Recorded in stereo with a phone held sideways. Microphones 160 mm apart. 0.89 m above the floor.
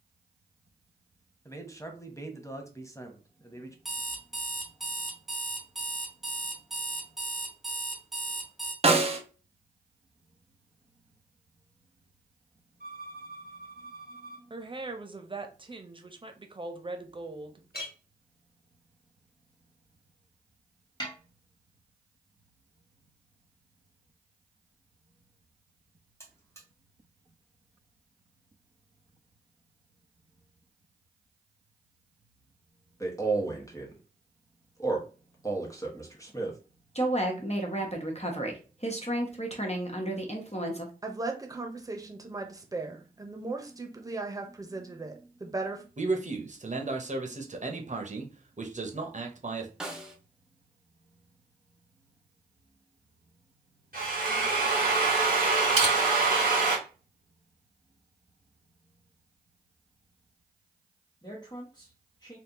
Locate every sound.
1.4 s a man speaking: 20° left (ahead or behind), 0.7 m
3.9 s an alarm clock: centre (ahead or behind), 0.8 m
8.8 s a snare drum: 40° right (ahead or behind), 0.6 m
12.8 s a violin: 70° right (ahead or behind), 1.7 m
14.5 s a woman speaking: 30° right (ahead or behind), 0.5 m
17.7 s a clink: 80° left, 0.8 m
21.0 s a snare drum: 25° left (ahead or behind), 1.2 m
26.2 s a buzzer: 15° left (ahead or behind), 1.4 m
33.0 s a man speaking: 20° left (ahead or behind), 1.0 m
37.0 s a woman speaking: 40° left (ahead or behind), 0.7 m
41.0 s a woman speaking: 20° right (ahead or behind), 0.6 m
46.0 s a man speaking: 50° right (ahead or behind), 0.7 m
49.8 s a snare drum: 5° right (ahead or behind), 0.8 m
53.9 s a drill: 60° right (ahead or behind), 1.8 m
55.8 s crushing: 40° right (ahead or behind), 2.5 m
61.2 s a man speaking: 25° left (ahead or behind), 0.8 m